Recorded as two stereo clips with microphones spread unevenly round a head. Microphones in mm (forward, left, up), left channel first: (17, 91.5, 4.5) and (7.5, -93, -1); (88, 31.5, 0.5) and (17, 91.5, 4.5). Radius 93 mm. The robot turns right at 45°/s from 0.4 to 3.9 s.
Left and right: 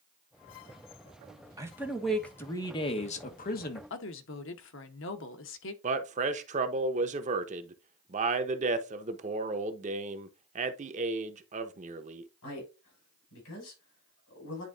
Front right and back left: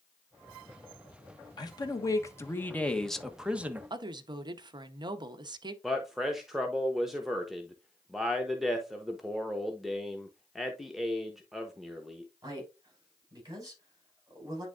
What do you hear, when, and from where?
1.6 s a man speaking: 25° right, 1.1 m; by 3.8 s 75° left, 1.1 m
3.9 s a woman speaking: 105° left, 1.0 m
5.8 s a man speaking: 130° right, 0.8 m
12.4 s a man speaking: 90° left, 5 m